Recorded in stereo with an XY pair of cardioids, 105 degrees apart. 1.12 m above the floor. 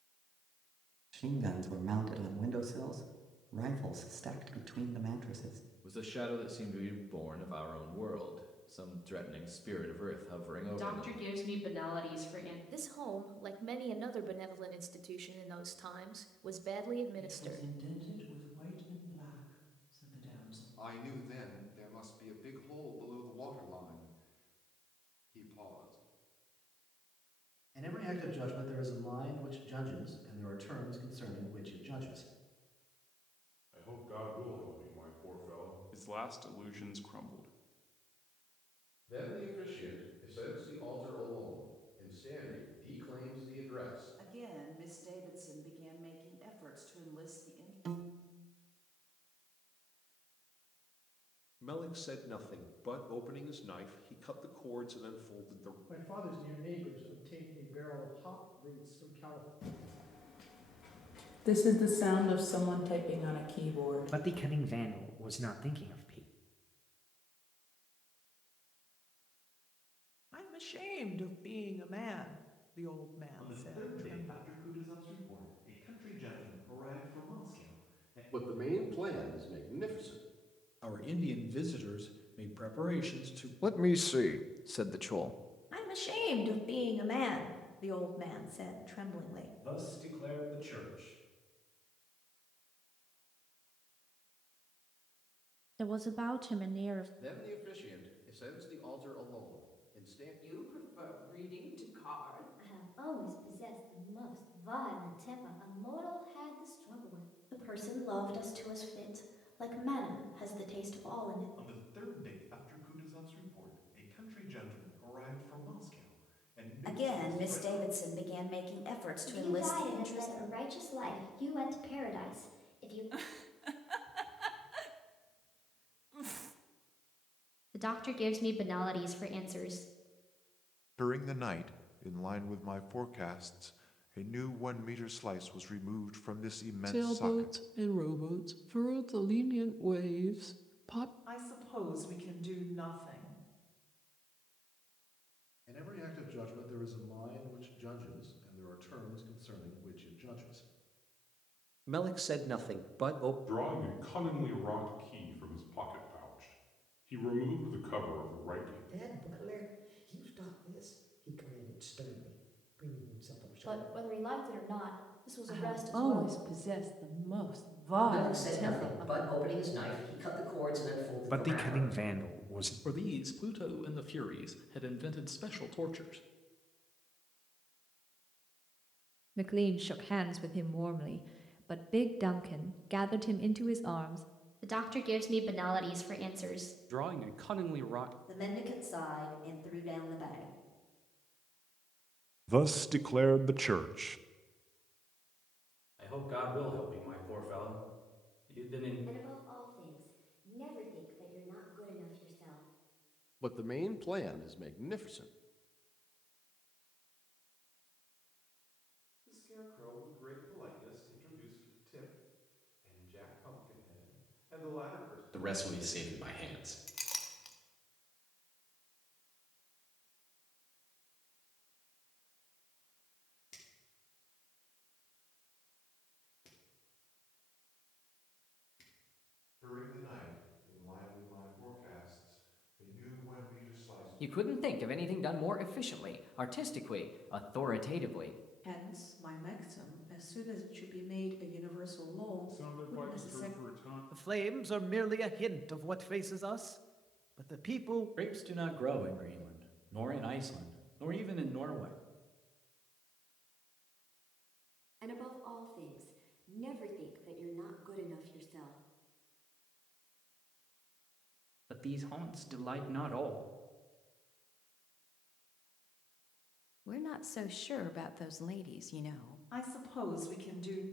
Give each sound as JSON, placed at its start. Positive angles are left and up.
{"t": 1.1, "sound": "a man speaking", "azimuth_deg": -55, "distance_m": 1.7}
{"t": 5.8, "sound": "a man speaking", "azimuth_deg": 10, "distance_m": 1.2}
{"t": 10.7, "sound": "a woman speaking", "azimuth_deg": 50, "distance_m": 3.0}
{"t": 12.7, "sound": "a woman speaking", "azimuth_deg": -65, "distance_m": 0.9}
{"t": 17.2, "sound": "a woman speaking", "azimuth_deg": 55, "distance_m": 5.5}
{"t": 20.8, "sound": "a man speaking", "azimuth_deg": 50, "distance_m": 2.5}
{"t": 27.8, "sound": "a man speaking", "azimuth_deg": 5, "distance_m": 3.5}
{"t": 33.7, "sound": "a man speaking", "azimuth_deg": 35, "distance_m": 3.5}
{"t": 35.9, "sound": "a man speaking", "azimuth_deg": 20, "distance_m": 1.2}
{"t": 39.1, "sound": "a man speaking", "azimuth_deg": 30, "distance_m": 4.5}
{"t": 44.2, "sound": "a woman speaking", "azimuth_deg": -15, "distance_m": 2.0}
{"t": 47.9, "sound": "a piano", "azimuth_deg": -50, "distance_m": 0.6}
{"t": 51.6, "sound": "a man speaking", "azimuth_deg": 35, "distance_m": 1.3}
{"t": 55.9, "sound": "a woman speaking", "azimuth_deg": 35, "distance_m": 2.0}
{"t": 59.6, "sound": "typing on a keyboard", "azimuth_deg": 60, "distance_m": 1.4}
{"t": 64.1, "sound": "a man speaking", "azimuth_deg": 5, "distance_m": 0.8}
{"t": 70.3, "sound": "a woman speaking", "azimuth_deg": 20, "distance_m": 1.1}
{"t": 73.4, "sound": "a man speaking", "azimuth_deg": 50, "distance_m": 3.5}
{"t": 78.3, "sound": "a man speaking", "azimuth_deg": -10, "distance_m": 2.5}
{"t": 80.8, "sound": "a man speaking", "azimuth_deg": 15, "distance_m": 1.5}
{"t": 83.6, "sound": "a man speaking", "azimuth_deg": 25, "distance_m": 0.7}
{"t": 85.7, "sound": "a woman speaking", "azimuth_deg": 45, "distance_m": 1.9}
{"t": 89.6, "sound": "a man speaking", "azimuth_deg": 35, "distance_m": 5.0}
{"t": 95.8, "sound": "a woman speaking", "azimuth_deg": -20, "distance_m": 0.6}
{"t": 97.2, "sound": "a man speaking", "azimuth_deg": 25, "distance_m": 2.5}
{"t": 100.4, "sound": "a woman speaking", "azimuth_deg": 55, "distance_m": 4.0}
{"t": 102.6, "sound": "a woman speaking", "azimuth_deg": 40, "distance_m": 3.0}
{"t": 107.5, "sound": "a woman speaking", "azimuth_deg": 30, "distance_m": 3.0}
{"t": 111.6, "sound": "a man speaking", "azimuth_deg": 35, "distance_m": 4.5}
{"t": 116.8, "sound": "a woman speaking", "azimuth_deg": 70, "distance_m": 1.9}
{"t": 119.3, "sound": "a woman speaking", "azimuth_deg": 55, "distance_m": 3.0}
{"t": 123.1, "sound": "a giggle", "azimuth_deg": -30, "distance_m": 0.7}
{"t": 127.7, "sound": "a woman speaking", "azimuth_deg": 15, "distance_m": 1.1}
{"t": 131.0, "sound": "a man speaking", "azimuth_deg": 30, "distance_m": 0.6}
{"t": 136.9, "sound": "a woman speaking", "azimuth_deg": -10, "distance_m": 0.6}
{"t": 141.3, "sound": "a woman speaking", "azimuth_deg": 20, "distance_m": 3.0}
{"t": 145.7, "sound": "a man speaking", "azimuth_deg": 35, "distance_m": 2.5}
{"t": 151.9, "sound": "a man speaking", "azimuth_deg": -45, "distance_m": 0.7}
{"t": 153.5, "sound": "a man speaking", "azimuth_deg": 60, "distance_m": 3.0}
{"t": 158.9, "sound": "a man speaking", "azimuth_deg": -35, "distance_m": 2.5}
{"t": 163.7, "sound": "a woman speaking", "azimuth_deg": 5, "distance_m": 3.0}
{"t": 165.5, "sound": "a woman speaking", "azimuth_deg": -25, "distance_m": 1.4}
{"t": 168.1, "sound": "a man speaking", "azimuth_deg": 30, "distance_m": 5.5}
{"t": 171.3, "sound": "a man speaking", "azimuth_deg": 0, "distance_m": 0.9}
{"t": 172.8, "sound": "a man speaking", "azimuth_deg": 30, "distance_m": 1.1}
{"t": 179.4, "sound": "a woman speaking", "azimuth_deg": -15, "distance_m": 0.6}
{"t": 184.6, "sound": "a woman speaking", "azimuth_deg": -10, "distance_m": 1.4}
{"t": 186.9, "sound": "a man speaking", "azimuth_deg": -65, "distance_m": 0.7}
{"t": 188.3, "sound": "a woman speaking", "azimuth_deg": 55, "distance_m": 2.5}
{"t": 192.5, "sound": "a man speaking", "azimuth_deg": -25, "distance_m": 0.5}
{"t": 196.0, "sound": "a man speaking", "azimuth_deg": 30, "distance_m": 4.5}
{"t": 199.1, "sound": "a woman speaking", "azimuth_deg": 30, "distance_m": 3.0}
{"t": 203.4, "sound": "a man speaking", "azimuth_deg": 10, "distance_m": 0.6}
{"t": 209.3, "sound": "a man speaking", "azimuth_deg": 15, "distance_m": 3.5}
{"t": 215.3, "sound": "a man speaking", "azimuth_deg": 5, "distance_m": 2.5}
{"t": 216.9, "sound": "a clink", "azimuth_deg": 20, "distance_m": 1.3}
{"t": 223.5, "sound": "a finger snap", "azimuth_deg": 55, "distance_m": 3.0}
{"t": 229.6, "sound": "a man speaking", "azimuth_deg": 65, "distance_m": 5.5}
{"t": 234.2, "sound": "a man speaking", "azimuth_deg": 55, "distance_m": 0.8}
{"t": 238.6, "sound": "a woman speaking", "azimuth_deg": 40, "distance_m": 2.5}
{"t": 242.5, "sound": "a man speaking", "azimuth_deg": 55, "distance_m": 1.0}
{"t": 244.1, "sound": "a man speaking", "azimuth_deg": -25, "distance_m": 0.7}
{"t": 248.2, "sound": "a man speaking", "azimuth_deg": -45, "distance_m": 1.2}
{"t": 255.0, "sound": "a woman speaking", "azimuth_deg": -45, "distance_m": 2.5}
{"t": 261.7, "sound": "a man speaking", "azimuth_deg": -20, "distance_m": 1.4}
{"t": 266.9, "sound": "a woman speaking", "azimuth_deg": 65, "distance_m": 0.7}
{"t": 269.5, "sound": "a woman speaking", "azimuth_deg": 50, "distance_m": 2.5}